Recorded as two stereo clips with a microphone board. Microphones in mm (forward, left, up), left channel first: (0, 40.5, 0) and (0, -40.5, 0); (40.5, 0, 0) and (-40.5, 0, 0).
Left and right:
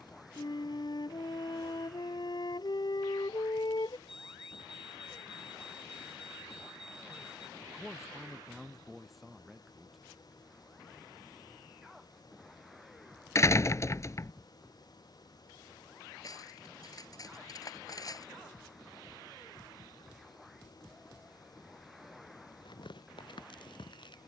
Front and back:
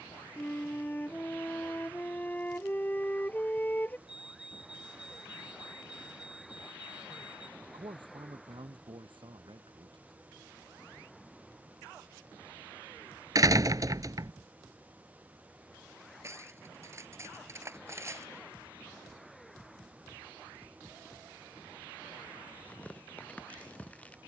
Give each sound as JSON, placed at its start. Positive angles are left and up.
{"t": 0.4, "sound": "a flute", "azimuth_deg": 65}
{"t": 4.1, "sound": "a fire alarm", "azimuth_deg": 100}
{"t": 7.6, "sound": "a man speaking", "azimuth_deg": 180}
{"t": 13.3, "sound": "a door slam", "azimuth_deg": 140}
{"t": 16.2, "sound": "cutlery clinking", "azimuth_deg": 125}
{"t": 22.6, "sound": "tearing paper", "azimuth_deg": 75}